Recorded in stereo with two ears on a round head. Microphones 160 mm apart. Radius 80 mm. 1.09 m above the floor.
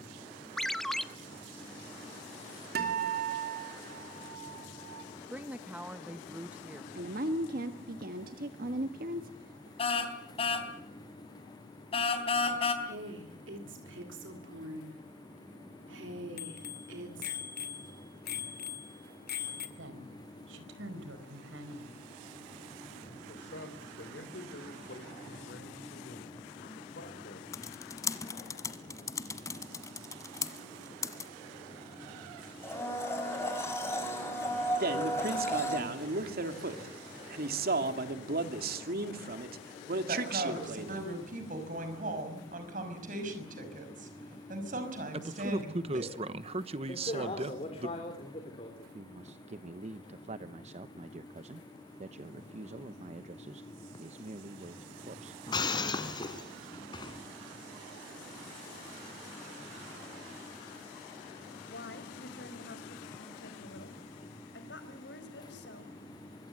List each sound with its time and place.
0.6 s a ringtone: centre (ahead or behind), 1.1 m
2.8 s a guitar: 55° right (ahead or behind), 3 m
5.3 s a woman speaking: 10° right (ahead or behind), 0.8 m
7.0 s a woman speaking: 50° right (ahead or behind), 1.5 m
9.8 s a car horn: 35° left (ahead or behind), 3.5 m
12.8 s a woman speaking: 75° right (ahead or behind), 3.5 m
16.4 s a bicycle bell: 60° left (ahead or behind), 2.5 m
19.8 s a woman speaking: 80° right, 5 m
23.3 s a man speaking: 65° left (ahead or behind), 4 m
27.5 s typing on a keyboard: 20° left (ahead or behind), 1.5 m
32.6 s a blender: 15° left (ahead or behind), 8 m
34.8 s a man speaking: 55° right (ahead or behind), 2.5 m
40.1 s a woman speaking: 45° right (ahead or behind), 5.5 m
45.1 s a man speaking: 30° right (ahead or behind), 1.0 m
46.9 s a man speaking: 35° left (ahead or behind), 3.5 m
48.9 s a man speaking: 40° right (ahead or behind), 0.8 m
55.5 s breaking glass: 25° left (ahead or behind), 2.5 m
61.7 s a woman speaking: 65° left (ahead or behind), 5 m